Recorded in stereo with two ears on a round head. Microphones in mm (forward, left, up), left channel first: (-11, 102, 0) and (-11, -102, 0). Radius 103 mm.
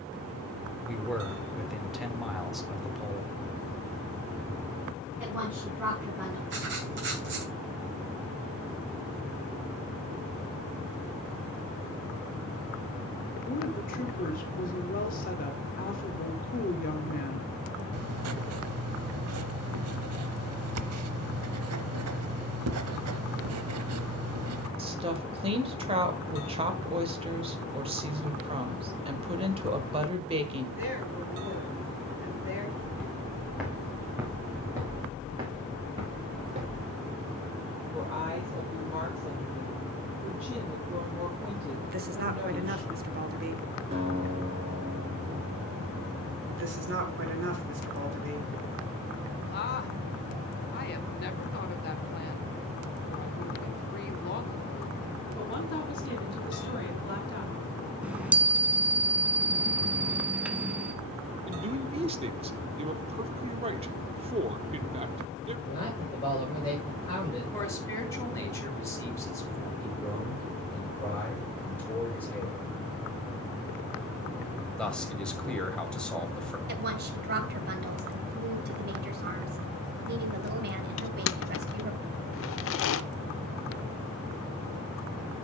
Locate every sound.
0.9 s a man speaking: centre (ahead or behind), 1.4 m
5.2 s a woman speaking: 5° right (ahead or behind), 5.5 m
6.5 s writing: 50° right (ahead or behind), 3 m
13.5 s a woman speaking: 40° left (ahead or behind), 1.5 m
17.9 s writing: 70° right (ahead or behind), 0.8 m
24.8 s a woman speaking: 25° right (ahead or behind), 1.6 m
30.8 s a woman speaking: 10° right (ahead or behind), 9 m
32.8 s footsteps: 5° left (ahead or behind), 4 m; by 36.8 s 30° right (ahead or behind), 5 m
37.9 s a woman speaking: 10° right (ahead or behind), 6.5 m
41.8 s a woman speaking: 45° right (ahead or behind), 1.4 m
43.9 s a guitar: 25° right (ahead or behind), 1.9 m
46.5 s a woman speaking: 60° right (ahead or behind), 4.5 m
49.5 s a woman speaking: 45° left (ahead or behind), 1.0 m
55.4 s a woman speaking: 20° left (ahead or behind), 5 m
58.0 s a chime: 5° right (ahead or behind), 1.0 m
61.5 s a man speaking: 25° right (ahead or behind), 0.9 m
65.7 s a man speaking: 20° left (ahead or behind), 8 m
67.5 s a man speaking: 15° left (ahead or behind), 3.5 m
69.8 s a man speaking: 5° left (ahead or behind), 8.5 m
74.8 s a man speaking: 5° left (ahead or behind), 2.5 m
76.7 s a woman speaking: 45° right (ahead or behind), 2 m
81.0 s crushing: 60° left (ahead or behind), 0.7 m